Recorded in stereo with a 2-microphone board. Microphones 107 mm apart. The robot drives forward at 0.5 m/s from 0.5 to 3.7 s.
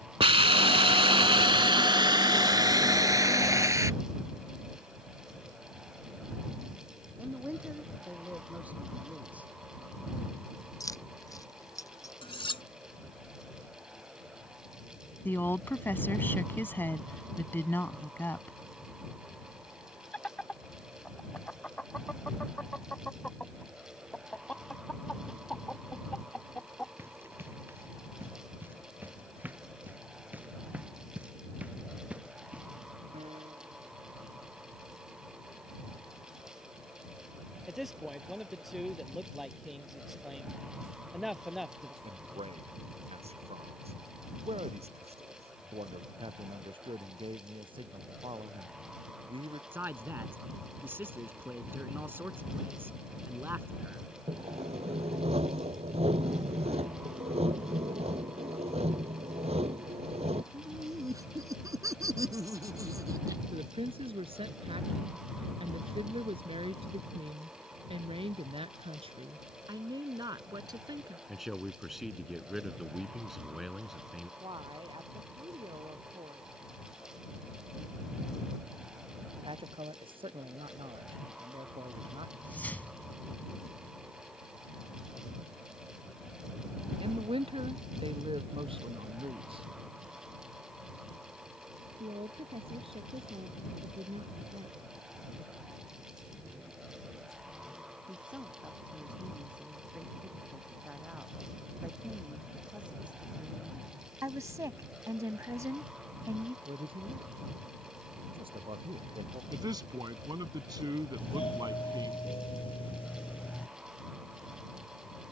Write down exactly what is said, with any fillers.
In the winter, they live mostly in the woods. The old professor shook his head, but did not look up. At this point, one of the two that looked like kings exclaimed, "Enough, enough!" And Gray asked Franz, "Where are these pistols?" The wonder the captain understood and gave me a signal to follow him. Besides that, the sisters plagued her in all sorts of ways, and laughed at her. The princes were sent packing, and the fiddler was married to the queen, and reigned in that country. I knew not what to think of. And shall we proceed to get rid of the weepings and wailings of famous? Why, at the studio, of course. Magic color is certainly not knowledge, and therefore it is not. In the winter, they live mostly on roots. The old professor shook his head, but did not look up. He felt up to his knees and with great difficulty got out, by clinging to the tussocks that remained. I was sick and in prison, and you... Where did he live? Just above here. In At this point, one of the two that looked like kings...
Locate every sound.
0.2 s a hiss: 60° right (ahead or behind); by 4.0 s 30° right (ahead or behind)
7.2 s a woman speaking: 15° right (ahead or behind)
10.8 s keys jangling: 35° left (ahead or behind)
12.2 s cutlery clinking: 55° left (ahead or behind)
15.2 s a woman speaking: 20° left (ahead or behind)
20.1 s laughter: 10° left (ahead or behind)
27.0 s running footsteps: 20° right (ahead or behind); by 32.6 s 10° right (ahead or behind)
33.1 s a piano: 75° right (ahead or behind)
37.7 s a man speaking: centre (ahead or behind)
42.0 s a man speaking: 75° right (ahead or behind)
46.2 s a man speaking: 55° right (ahead or behind)
49.7 s a man speaking: 20° right (ahead or behind)
54.3 s sawing: 70° right (ahead or behind)
60.5 s laughter: 35° right (ahead or behind)
63.5 s a woman speaking: 60° right (ahead or behind)
69.7 s a woman speaking: 40° right (ahead or behind)
71.3 s a man speaking: centre (ahead or behind)
74.4 s a woman speaking: 45° right (ahead or behind)
79.4 s a man speaking: 55° right (ahead or behind)
82.4 s a whoosh: 15° left (ahead or behind)
87.0 s a woman speaking: 55° right (ahead or behind)
92.0 s a woman speaking: 65° right (ahead or behind)
98.1 s a woman speaking: 10° right (ahead or behind)
104.2 s a woman speaking: 30° right (ahead or behind)
106.7 s a man speaking: 55° right (ahead or behind)
109.5 s a man speaking: 40° right (ahead or behind)
111.2 s a doorbell: 55° left (ahead or behind)